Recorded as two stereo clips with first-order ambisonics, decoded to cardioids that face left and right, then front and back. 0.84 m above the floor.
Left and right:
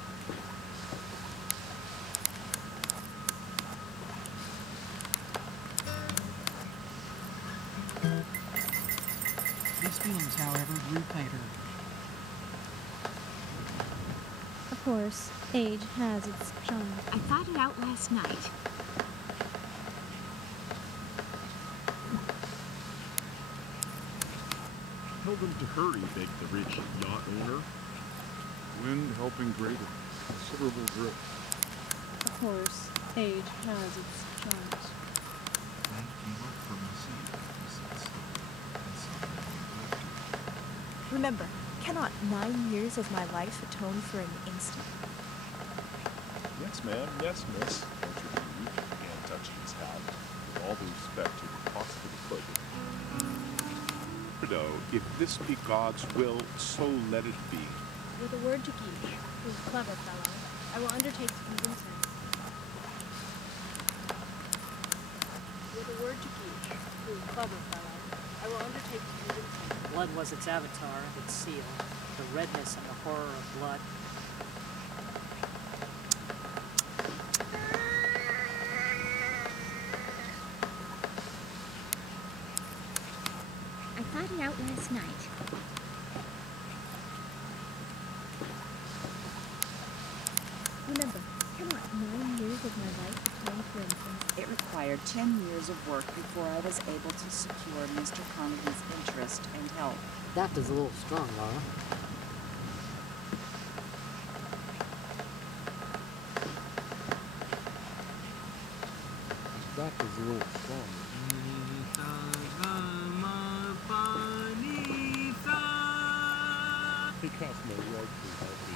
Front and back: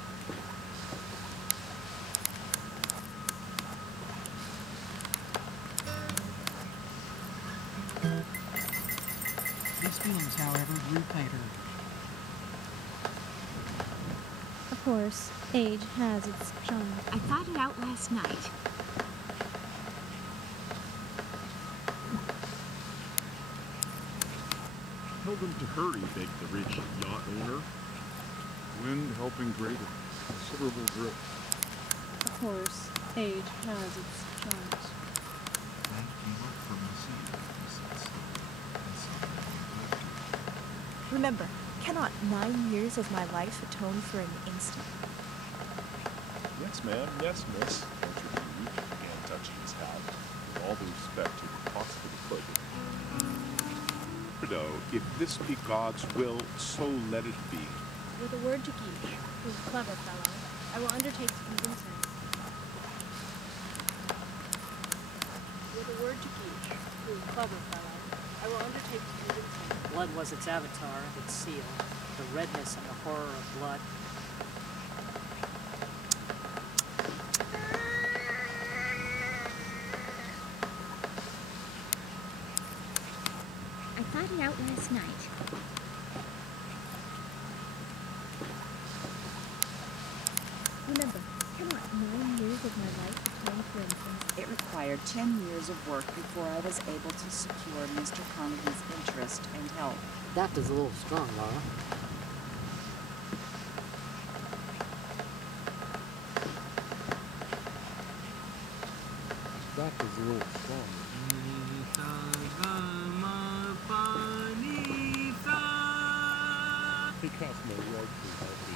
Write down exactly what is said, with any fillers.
These feelings, however, grew fainter. Of course, age has its charm. I thought it out last night. Tell them to hurry, begged the rich yacht owner. Wind helping create a considerable drift. Of course, age has its charms. Then came up from the sea, he said slowly, and something left. Remember, cannot nine years of my life atone for an instant? Yes, ma'am, yes, miss, answered the youth, again touching his hat, with all the respect he could possibly put. If this be God's will, so let it be. With a word to Guiche, who's a clever fellow, I will undertake to convince him. With a word to Guiche, who's a clever fellow, I will undertake to convince him. Blood was its avatar, its seal, the redness and the horror of blood. I thought it out last night. Remember, cannot nine years of my life atone for instance? It required ten years of work before I was able to secure Mister Carnegies' interest and help. That is a little strong, Laura. That is a little strong. He cost no yard to help me.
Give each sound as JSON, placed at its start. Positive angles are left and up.
{"t": 5.8, "sound": "a guitar", "azimuth_deg": 120}
{"t": 8.3, "sound": "cutlery clinking", "azimuth_deg": -85}
{"t": 9.8, "sound": "a man speaking", "azimuth_deg": -20}
{"t": 14.7, "sound": "a woman speaking", "azimuth_deg": -160}
{"t": 17.1, "sound": "a woman speaking", "azimuth_deg": 95}
{"t": 22.0, "sound": "a whoosh", "azimuth_deg": 75}
{"t": 25.2, "sound": "a man speaking", "azimuth_deg": 80}
{"t": 28.7, "sound": "a man speaking", "azimuth_deg": -80}
{"t": 32.2, "sound": "a woman speaking", "azimuth_deg": 85}
{"t": 35.9, "sound": "a man speaking", "azimuth_deg": -5}
{"t": 41.1, "sound": "a woman speaking", "azimuth_deg": 150}
{"t": 46.6, "sound": "a man speaking", "azimuth_deg": 145}
{"t": 52.7, "sound": "a piano", "azimuth_deg": -40}
{"t": 54.4, "sound": "a man speaking", "azimuth_deg": -90}
{"t": 58.2, "sound": "a woman speaking", "azimuth_deg": 120}
{"t": 65.7, "sound": "a woman speaking", "azimuth_deg": 155}
{"t": 69.9, "sound": "a man speaking", "azimuth_deg": -115}
{"t": 76.1, "sound": "ticking", "azimuth_deg": -125}
{"t": 77.5, "sound": "a cat meowing", "azimuth_deg": -80}
{"t": 84.0, "sound": "a woman speaking", "azimuth_deg": 0}
{"t": 90.9, "sound": "a woman speaking", "azimuth_deg": 20}
{"t": 94.4, "sound": "a woman speaking", "azimuth_deg": -115}
{"t": 100.3, "sound": "a man speaking", "azimuth_deg": 135}
{"t": 103.3, "sound": "a thud", "azimuth_deg": 85}
{"t": 109.8, "sound": "a man speaking", "azimuth_deg": 30}
{"t": 111.1, "sound": "singing", "azimuth_deg": 130}
{"t": 117.2, "sound": "a man speaking", "azimuth_deg": 40}